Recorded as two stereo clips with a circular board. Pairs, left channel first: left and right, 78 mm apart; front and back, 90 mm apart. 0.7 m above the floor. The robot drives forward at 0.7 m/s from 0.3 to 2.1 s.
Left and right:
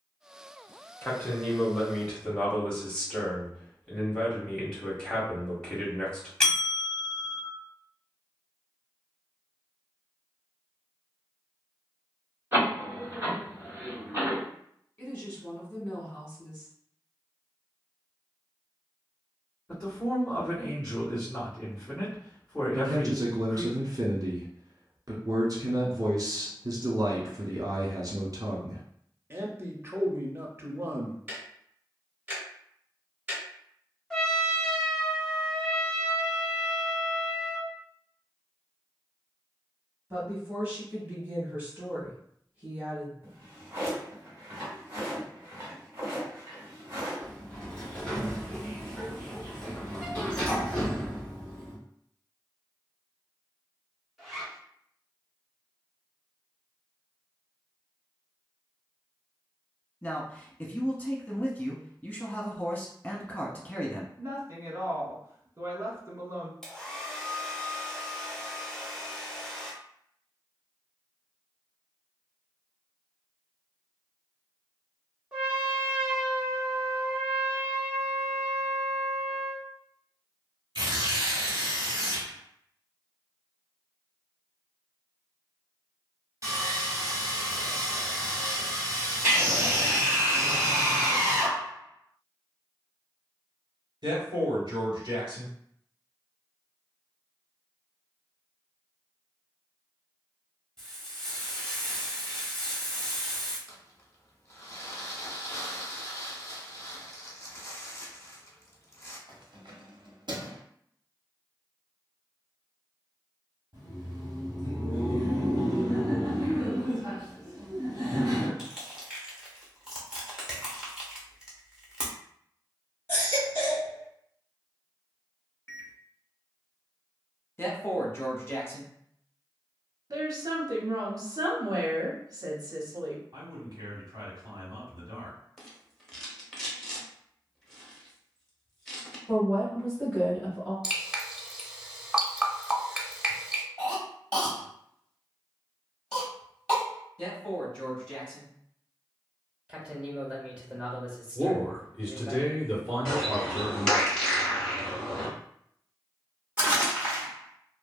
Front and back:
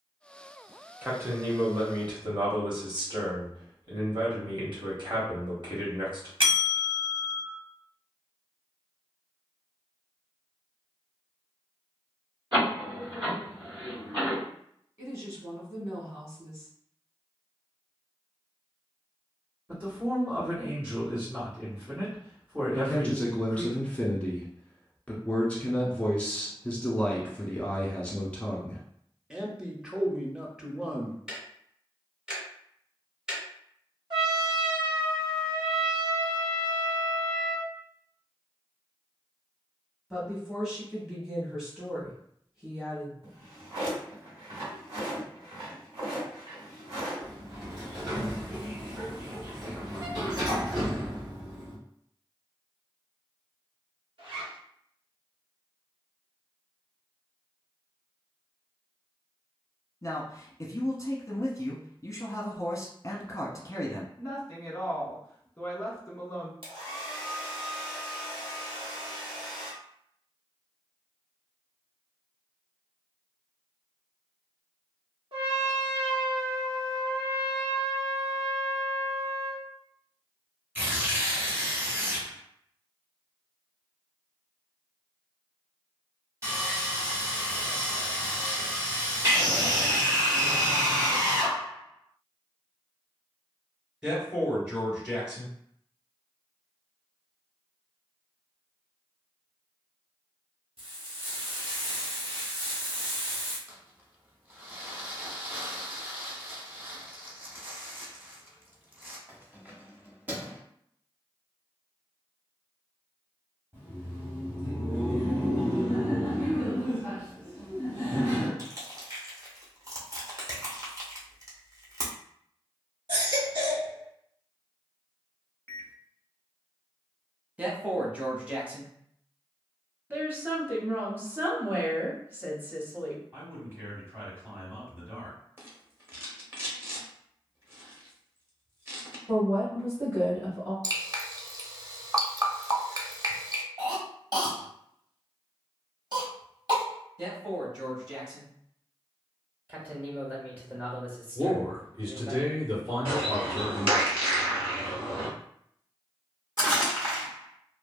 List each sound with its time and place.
1.0 s a man speaking: 125° left, 0.7 m; by 6.3 s 165° left, 1.2 m
6.4 s a bell: 170° left, 1.0 m
12.5 s a door slam: 150° right, 1.9 m
15.0 s a woman speaking: 145° left, 1.1 m
19.7 s a man speaking: 165° left, 1.7 m
22.7 s a man speaking: 75° right, 0.6 m
29.3 s a man speaking: 105° right, 0.6 m
31.3 s ticking: 110° right, 0.9 m
34.1 s a trumpet: 170° left, 0.8 m
40.1 s a woman speaking: 105° right, 1.0 m
43.2 s a drawer: 155° right, 1.8 m
47.2 s a sliding door: 160° left, 1.2 m
54.2 s a zipper: straight behind, 1.5 m
60.0 s a man speaking: 30° left, 0.7 m
64.2 s a woman speaking: 75° right, 0.8 m
66.6 s a hair dryer: 170° left, 0.9 m
75.3 s a trumpet: 170° right, 0.9 m
80.8 s tearing paper: 105° right, 1.4 m
86.4 s sawing: 135° right, 1.8 m
89.2 s a scream: 140° right, 1.4 m
94.0 s a man speaking: 105° right, 1.5 m
100.8 s frying: 170° left, 1.2 m
103.7 s crumpling: 125° left, 0.7 m
109.3 s keys jangling: 110° right, 0.6 m
113.7 s laughter: 120° right, 1.5 m
118.6 s crushing: 170° right, 0.8 m
123.1 s a baby crying: 150° left, 1.3 m
125.7 s a microwave: 60° left, 0.6 m
127.6 s a man speaking: 115° left, 0.6 m
130.1 s a woman speaking: 110° right, 0.9 m
133.3 s a man speaking: 120° right, 1.5 m
135.6 s a rattle: 170° left, 0.8 m
139.3 s a woman speaking: 165° left, 1.1 m
140.8 s dripping: 170° right, 0.5 m
143.8 s a cough: 165° left, 1.5 m
147.2 s a man speaking: 160° left, 1.1 m
149.7 s a man speaking: 150° right, 0.7 m
151.3 s a man speaking: 150° left, 1.7 m
153.1 s a bird: 175° left, 1.5 m
156.6 s crumpling: 160° right, 1.5 m